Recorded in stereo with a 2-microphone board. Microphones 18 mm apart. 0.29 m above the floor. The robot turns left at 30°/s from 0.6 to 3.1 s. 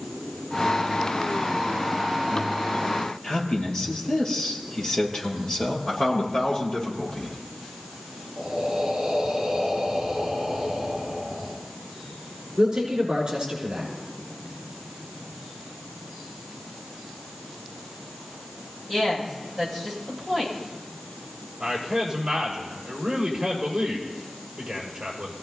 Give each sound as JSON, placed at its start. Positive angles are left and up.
{"t": 3.2, "sound": "a man speaking", "side_deg": 25, "distance_m": 5.0}
{"t": 5.9, "sound": "a man speaking", "side_deg": 25, "distance_m": 7.0}
{"t": 8.4, "sound": "breathing", "side_deg": -50, "distance_m": 9.0}
{"t": 12.6, "sound": "a man speaking", "side_deg": -50, "distance_m": 7.5}
{"t": 18.9, "sound": "a woman speaking", "side_deg": 5, "distance_m": 8.5}
{"t": 21.6, "sound": "a man speaking", "side_deg": -30, "distance_m": 7.0}